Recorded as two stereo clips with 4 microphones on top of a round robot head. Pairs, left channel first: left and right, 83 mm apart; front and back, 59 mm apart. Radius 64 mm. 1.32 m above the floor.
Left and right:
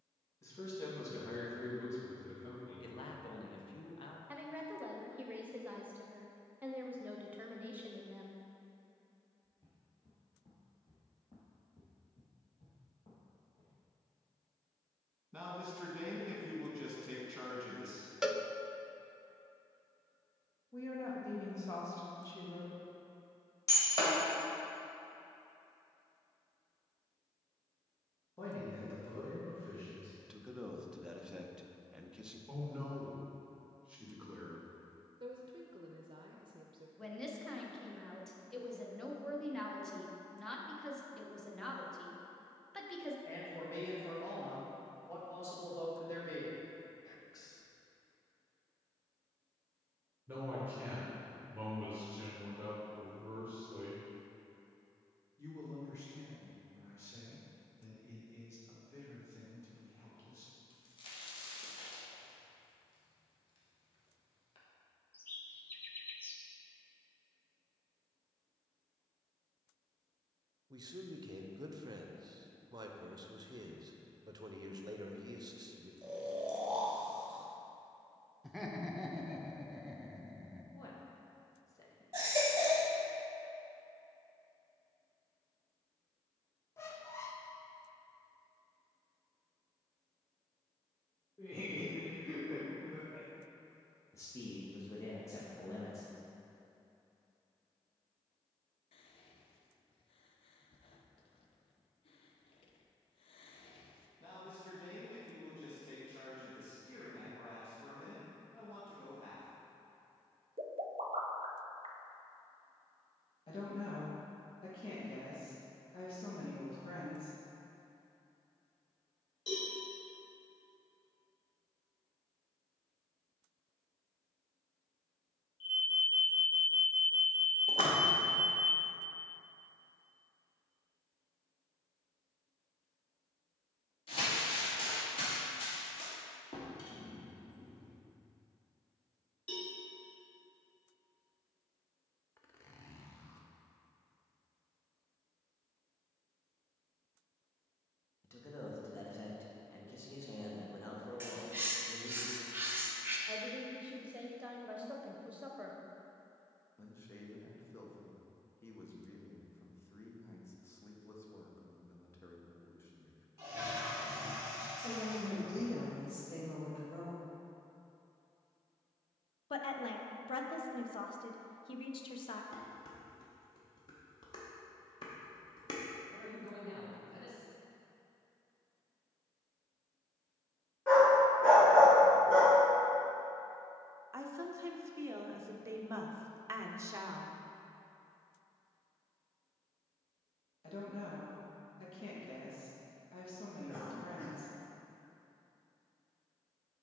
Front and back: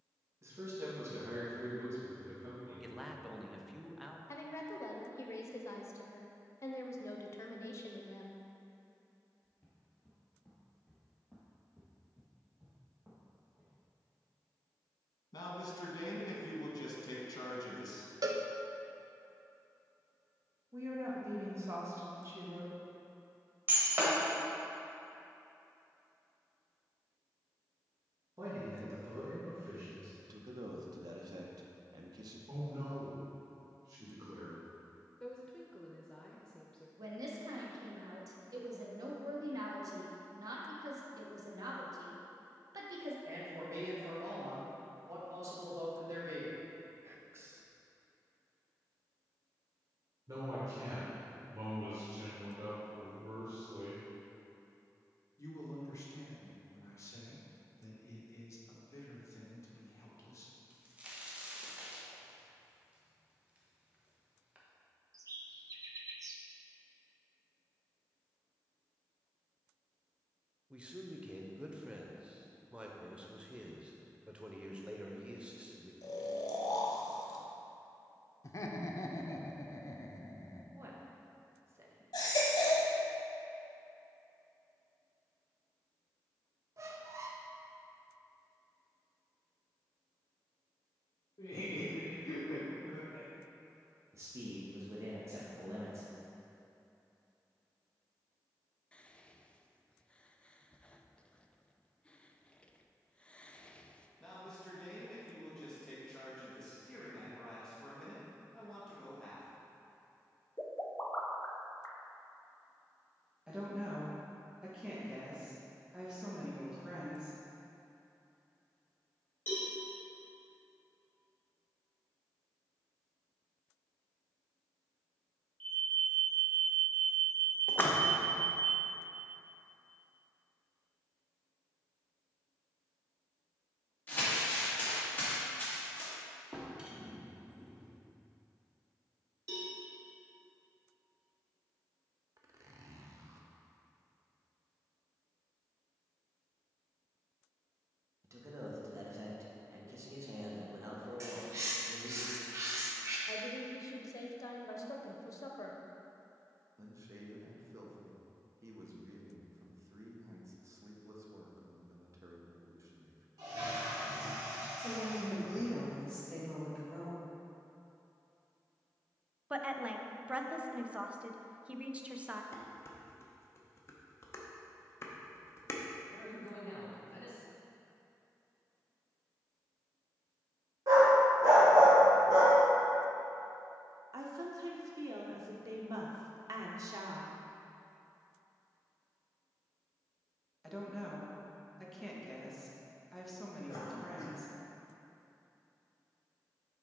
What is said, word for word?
His first step was to hire Harry Woodsworth to accompany It him. lacked only a few hours. Having read the letter, he raised his eyes to her, and there was no determination in them. Now, Mister Dane, if you will just take charge of this. We are not feeding sauce to the children. Pointing at the political officials, took an oath to that effect, and kissing. Oh no, she declared. There was a twinkle in his eye, it seemed to. When this kind came out, it was a noteworthy novelty, not because it was a novelty, but because. And for me and for Alma, what possible hope could there be? X. No, I can't, mumbled Jim without perversely. You will understand when I say that it is a bitter thing to be helpless. We soon became good friends. My purse was his, but twenty years later he insisted that. Well, said he. Speed was within acceptable limits. Now, Mister Dane, if you will just take charge of the steering apparatus for a minute, I want to go aft. I don't know. I can't guess. I have so many old friends. Took an oath to that effect, and kissing his hand, went out for a walk. When we reached. I believe we should save time by stopping for supper. Unshaven and filthy, he was reeling from three nights of sleepless work on the military revolutionary. So when you had agreed on this, they lowered the rope. But at length, breathless and exhausted, he reached her side. Where are you going now, Young Venice? I sometimes feel as if they must and shall. I don't know. I can't guess. I have so many old friends.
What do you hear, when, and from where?
0.4 s a man speaking: 145° left, 1.9 m
2.8 s a man speaking: 90° left, 0.8 m
4.3 s a woman speaking: 25° right, 0.7 m
9.4 s footsteps: 30° left, 1.5 m; by 13.9 s 115° left, 3 m
15.3 s a man speaking: 5° right, 1.2 m
18.2 s a cowbell: 175° right, 0.5 m
20.7 s a woman speaking: 140° left, 1.4 m
23.7 s breaking glass: 125° left, 1.7 m
28.4 s a man speaking: 150° left, 2 m
30.2 s a man speaking: 170° right, 0.6 m
32.5 s a man speaking: 165° right, 1.9 m
35.2 s a woman speaking: 80° right, 0.5 m
37.0 s a woman speaking: 175° left, 1.1 m
43.2 s a man speaking: 150° left, 1.9 m
47.0 s whispering: 135° left, 0.9 m
50.3 s a man speaking: 155° right, 1.4 m
55.4 s a man speaking: 30° left, 1.6 m
60.7 s a crack: 110° left, 1.4 m
65.1 s a bird: 155° left, 0.6 m
70.7 s a man speaking: 115° right, 0.7 m
76.0 s snoring: 15° right, 0.7 m
78.4 s laughter: 5° right, 0.7 m
80.7 s a woman speaking: 135° left, 1.2 m
82.1 s a baby crying: 25° right, 0.9 m
86.8 s a squeak: 145° left, 0.6 m
91.4 s laughter: 20° left, 1.0 m
94.1 s a man speaking: 140° left, 0.9 m
98.9 s whispering: 70° left, 0.5 m
104.2 s a man speaking: 75° left, 1.7 m
110.6 s a pop: 70° right, 0.6 m
113.5 s a woman speaking: 105° left, 1.3 m
119.5 s a cowbell: 45° left, 2 m
125.6 s an alarm: 60° left, 2 m
127.7 s a splash: 55° left, 0.7 m
134.1 s crumpling: 60° left, 2.0 m
136.5 s a drawer: 110° left, 1.0 m
139.5 s a cowbell: 165° left, 1.3 m
142.4 s a zipper: 150° left, 0.7 m
148.2 s a man speaking: 145° left, 1.3 m
151.2 s a bird: 150° right, 0.9 m
153.3 s a woman speaking: 15° right, 0.8 m
156.8 s a man speaking: 150° left, 1.1 m
163.4 s a toilet flushing: 150° right, 1.9 m
164.8 s a woman speaking: 70° left, 2.5 m
169.5 s a woman speaking: 110° left, 0.6 m
172.5 s dishes clattering: 40° left, 0.7 m
176.1 s a man speaking: 50° left, 1.8 m
180.9 s a dog barking: 165° left, 2 m
184.1 s a woman speaking: 145° right, 0.8 m
190.6 s a woman speaking: 85° left, 1.5 m
193.7 s a cough: 15° left, 1.7 m